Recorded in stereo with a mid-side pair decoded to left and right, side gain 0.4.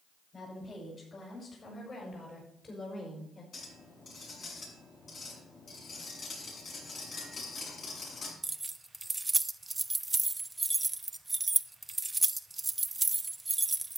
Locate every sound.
0.3 s a woman speaking: 45° left, 7 m; by 3.4 s 40° left, 5 m
3.5 s a clink: 60° left, 6.5 m
8.4 s keys jangling: 20° right, 0.6 m